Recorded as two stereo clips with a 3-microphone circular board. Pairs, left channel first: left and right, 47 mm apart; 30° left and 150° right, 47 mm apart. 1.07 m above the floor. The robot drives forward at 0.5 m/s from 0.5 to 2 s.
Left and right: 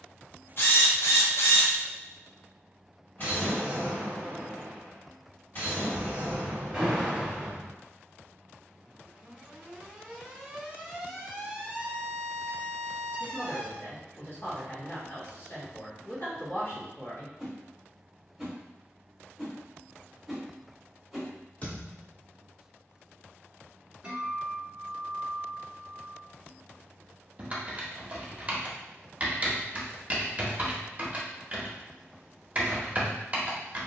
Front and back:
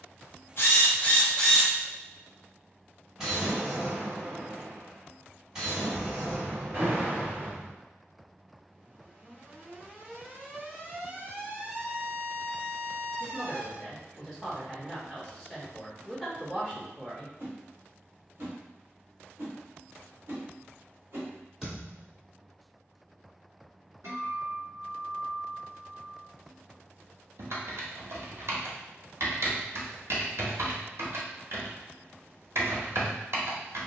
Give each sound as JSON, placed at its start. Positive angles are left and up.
{"t": 0.6, "sound": "a drill", "azimuth_deg": 60, "distance_m": 0.6}
{"t": 3.2, "sound": "an explosion", "azimuth_deg": 140, "distance_m": 1.8}
{"t": 6.7, "sound": "an alarm", "azimuth_deg": -170, "distance_m": 1.7}
{"t": 13.2, "sound": "a woman speaking", "azimuth_deg": 125, "distance_m": 1.1}
{"t": 17.4, "sound": "a whoosh", "azimuth_deg": -175, "distance_m": 1.2}
{"t": 21.6, "sound": "a thud", "azimuth_deg": 130, "distance_m": 1.5}
{"t": 24.0, "sound": "a guitar", "azimuth_deg": -155, "distance_m": 1.1}
{"t": 27.4, "sound": "typing on a keyboard", "azimuth_deg": -150, "distance_m": 0.6}